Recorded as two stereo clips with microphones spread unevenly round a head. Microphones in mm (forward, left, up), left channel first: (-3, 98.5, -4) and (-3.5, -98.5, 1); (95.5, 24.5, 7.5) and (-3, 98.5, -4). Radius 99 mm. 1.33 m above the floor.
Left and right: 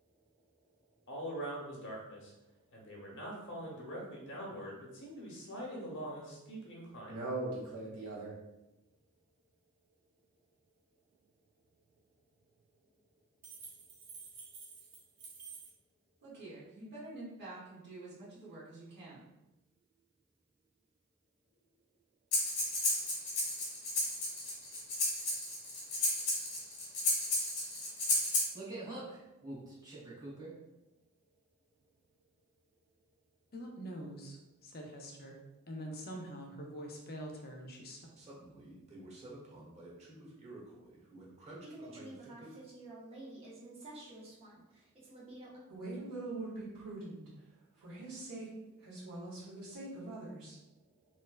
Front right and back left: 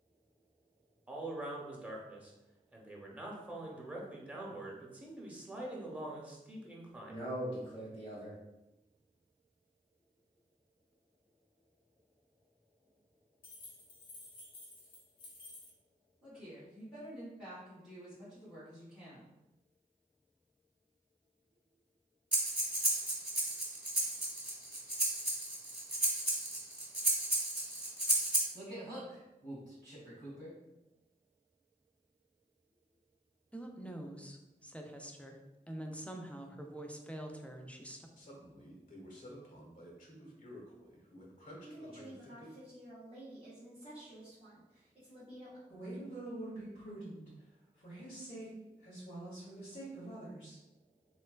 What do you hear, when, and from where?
1.1 s a man speaking: 65° left, 0.9 m
7.1 s a man speaking: 100° right, 1.6 m
13.4 s keys jangling: 45° right, 1.9 m
16.2 s a woman speaking: 130° right, 1.7 m
22.3 s breathing: 65° left, 1.1 m
28.5 s a man speaking: 165° right, 1.9 m
33.5 s a woman speaking: 45° left, 0.5 m
38.2 s a man speaking: 35° right, 1.0 m
41.6 s a woman speaking: 150° right, 1.0 m
45.7 s a woman speaking: 90° right, 1.5 m